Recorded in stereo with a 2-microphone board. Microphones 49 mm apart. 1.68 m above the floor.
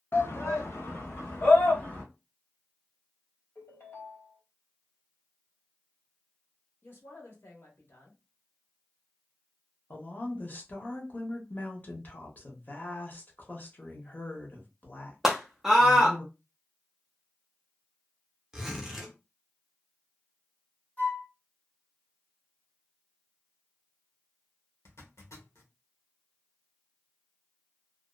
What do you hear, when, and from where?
0.1 s a shout: 50° left (ahead or behind), 0.6 m
3.5 s a ringtone: 60° left (ahead or behind), 1.9 m
6.8 s a woman speaking: 50° left (ahead or behind), 1.1 m
9.9 s a woman speaking: 35° left (ahead or behind), 0.9 m
15.2 s a scream: 5° right (ahead or behind), 0.5 m
18.5 s a zipper: 5° right (ahead or behind), 0.8 m
21.0 s a flute: 35° left (ahead or behind), 1.0 m
24.9 s a zipper: 70° left (ahead or behind), 1.0 m